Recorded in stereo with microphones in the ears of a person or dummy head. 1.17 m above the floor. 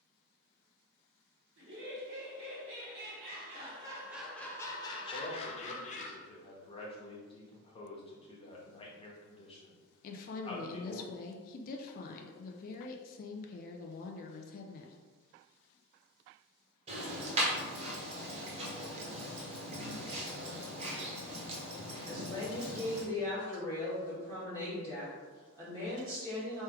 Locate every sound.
1.6 s laughter: 65° right (ahead or behind), 1.5 m; by 6.1 s 40° left (ahead or behind), 1.4 m
5.1 s a man speaking: 30° left (ahead or behind), 1.1 m
10.0 s a woman speaking: 45° left (ahead or behind), 0.5 m
16.9 s ticking: 35° right (ahead or behind), 1.6 m
22.1 s a woman speaking: 10° left (ahead or behind), 1.4 m